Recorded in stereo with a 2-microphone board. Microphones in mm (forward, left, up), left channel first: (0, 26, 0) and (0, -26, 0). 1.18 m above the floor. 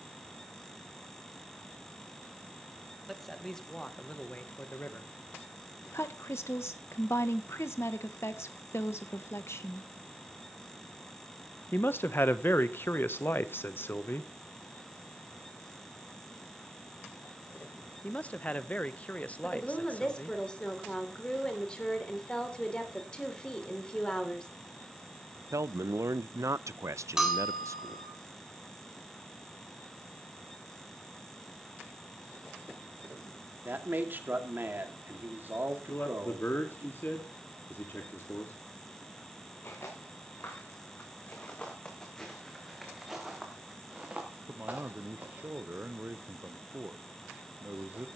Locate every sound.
3.1 s a man speaking: 5° left (ahead or behind), 1.8 m; by 5.2 s 50° left (ahead or behind), 1.3 m
5.9 s a woman speaking: 55° left (ahead or behind), 1.4 m
11.7 s a man speaking: 45° left (ahead or behind), 0.8 m
18.0 s a man speaking: 25° left (ahead or behind), 0.8 m
19.4 s a woman speaking: 15° left (ahead or behind), 3 m
25.5 s a man speaking: 70° right (ahead or behind), 0.6 m
27.2 s a bell: 10° right (ahead or behind), 4 m
33.6 s a man speaking: 40° right (ahead or behind), 2.5 m
35.9 s a man speaking: 45° left (ahead or behind), 1.9 m
39.6 s footsteps: 55° left (ahead or behind), 5 m; by 45.5 s 35° right (ahead or behind), 5.5 m
44.5 s a man speaking: 35° right (ahead or behind), 0.9 m